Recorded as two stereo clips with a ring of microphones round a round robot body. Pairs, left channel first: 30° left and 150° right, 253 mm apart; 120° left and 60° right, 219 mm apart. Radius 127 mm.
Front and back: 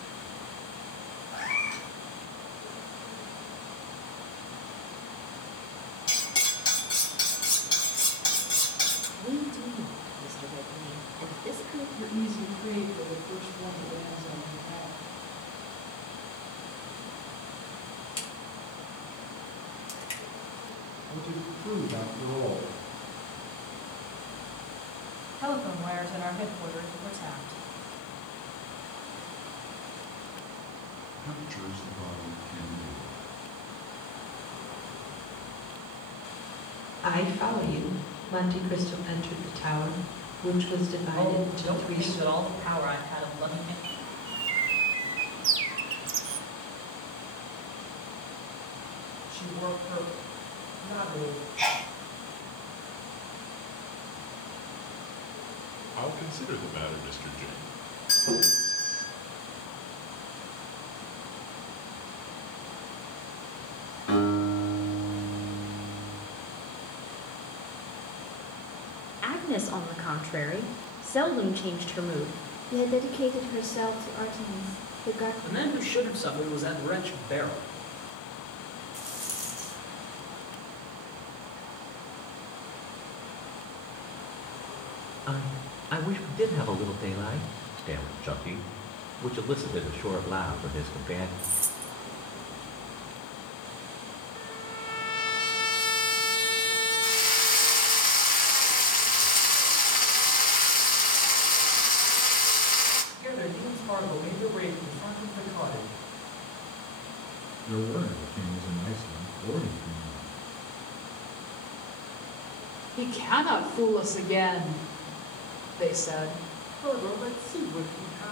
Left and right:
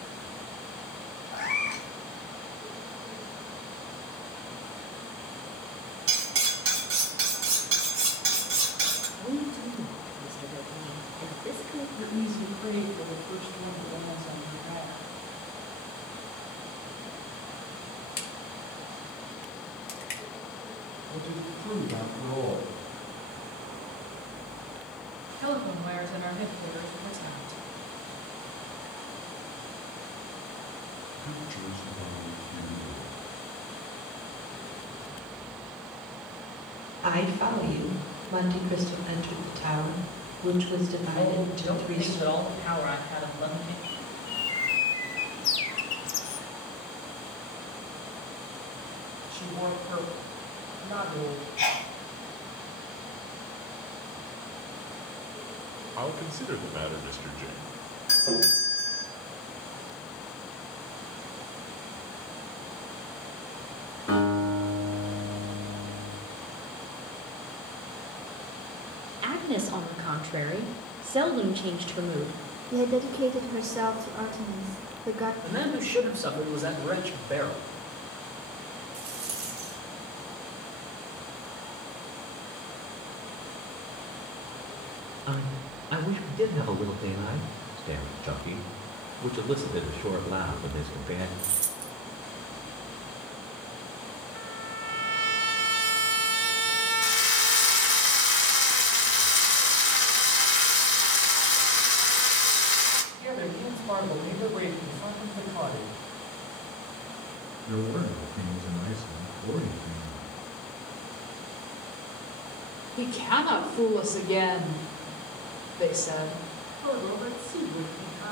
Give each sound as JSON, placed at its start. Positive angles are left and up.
{"t": 1.3, "sound": "a cat meowing", "azimuth_deg": 75, "distance_m": 1.0}
{"t": 6.1, "sound": "cutlery clinking", "azimuth_deg": -40, "distance_m": 2.0}
{"t": 9.2, "sound": "a woman speaking", "azimuth_deg": -135, "distance_m": 0.9}
{"t": 12.0, "sound": "a woman speaking", "azimuth_deg": 90, "distance_m": 4.5}
{"t": 18.2, "sound": "a crack", "azimuth_deg": 95, "distance_m": 2.0}
{"t": 21.1, "sound": "a man speaking", "azimuth_deg": 35, "distance_m": 5.0}
{"t": 25.4, "sound": "a woman speaking", "azimuth_deg": -70, "distance_m": 2.0}
{"t": 31.2, "sound": "a man speaking", "azimuth_deg": 115, "distance_m": 2.5}
{"t": 37.0, "sound": "a woman speaking", "azimuth_deg": -10, "distance_m": 2.5}
{"t": 41.2, "sound": "a man speaking", "azimuth_deg": 170, "distance_m": 2.5}
{"t": 43.8, "sound": "a bird", "azimuth_deg": 165, "distance_m": 0.5}
{"t": 49.3, "sound": "a woman speaking", "azimuth_deg": 0, "distance_m": 3.0}
{"t": 51.6, "sound": "a sneeze", "azimuth_deg": 120, "distance_m": 2.0}
{"t": 56.0, "sound": "a man speaking", "azimuth_deg": 10, "distance_m": 1.0}
{"t": 58.1, "sound": "a doorbell", "azimuth_deg": 45, "distance_m": 3.5}
{"t": 64.1, "sound": "a guitar", "azimuth_deg": 45, "distance_m": 4.5}
{"t": 69.2, "sound": "a woman speaking", "azimuth_deg": -40, "distance_m": 0.8}
{"t": 72.7, "sound": "a woman speaking", "azimuth_deg": -5, "distance_m": 0.8}
{"t": 75.4, "sound": "a man speaking", "azimuth_deg": 10, "distance_m": 1.8}
{"t": 78.9, "sound": "a rattle", "azimuth_deg": -50, "distance_m": 3.0}
{"t": 85.3, "sound": "a man speaking", "azimuth_deg": -50, "distance_m": 1.0}
{"t": 91.4, "sound": "keys jangling", "azimuth_deg": -70, "distance_m": 0.6}
{"t": 94.3, "sound": "a trumpet", "azimuth_deg": -40, "distance_m": 0.7}
{"t": 97.0, "sound": "a drill", "azimuth_deg": 85, "distance_m": 0.8}
{"t": 103.1, "sound": "a man speaking", "azimuth_deg": 5, "distance_m": 3.0}
{"t": 107.7, "sound": "a man speaking", "azimuth_deg": -50, "distance_m": 3.0}
{"t": 113.0, "sound": "a woman speaking", "azimuth_deg": 90, "distance_m": 1.5}
{"t": 116.8, "sound": "a man speaking", "azimuth_deg": -55, "distance_m": 3.0}